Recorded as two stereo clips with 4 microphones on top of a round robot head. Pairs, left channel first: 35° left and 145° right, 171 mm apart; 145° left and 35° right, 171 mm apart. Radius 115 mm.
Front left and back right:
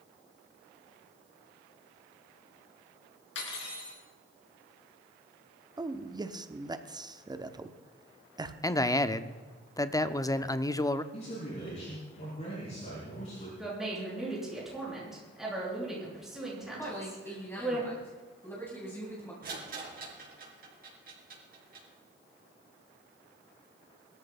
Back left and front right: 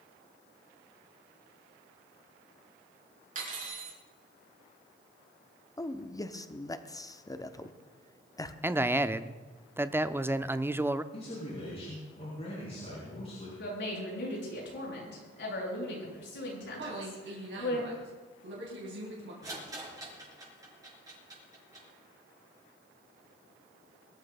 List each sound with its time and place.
3.4 s cutlery clinking: 15° left, 4.5 m
5.8 s a man speaking: 175° right, 1.0 m
8.6 s a man speaking: 15° left, 0.7 m
11.1 s a man speaking: 90° left, 5.5 m
13.6 s a woman speaking: 125° left, 7 m
16.8 s a man speaking: 45° right, 3 m
19.4 s a rattle: 105° right, 4.5 m